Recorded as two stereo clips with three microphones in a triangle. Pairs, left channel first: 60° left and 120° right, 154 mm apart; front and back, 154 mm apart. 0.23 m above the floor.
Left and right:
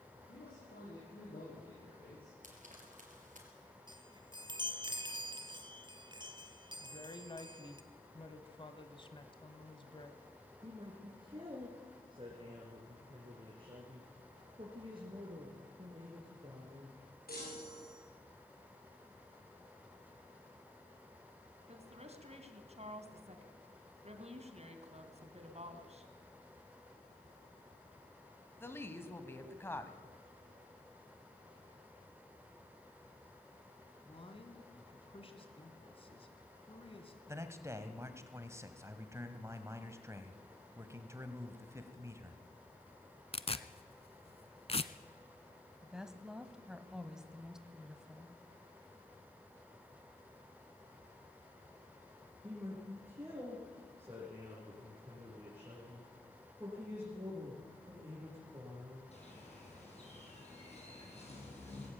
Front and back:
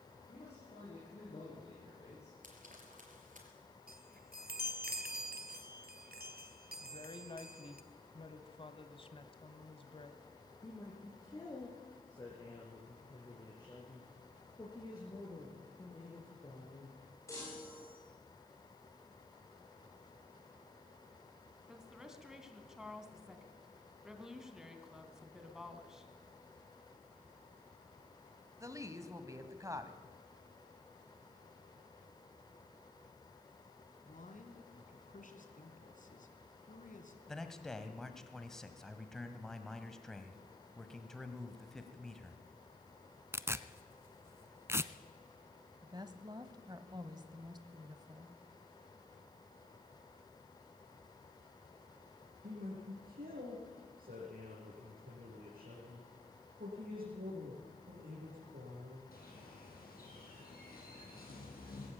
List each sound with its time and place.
0.3 s a man speaking: 45° left, 8 m
2.4 s frying: 155° right, 4.5 m
3.9 s a chime: straight behind, 1.3 m
6.8 s a woman speaking: 25° left, 1.5 m
10.6 s a man speaking: 65° right, 3.5 m
17.3 s a chime: 70° left, 7 m
21.7 s a woman speaking: 95° right, 2.5 m
28.6 s a woman speaking: 125° left, 1.4 m
34.0 s a man speaking: 15° left, 2.5 m
37.3 s a man speaking: 80° right, 1.6 m
43.3 s tearing paper: 105° left, 0.7 m
45.8 s a woman speaking: 160° left, 1.1 m
52.4 s a man speaking: 165° left, 7.5 m
59.1 s a bird: 15° left, 6 m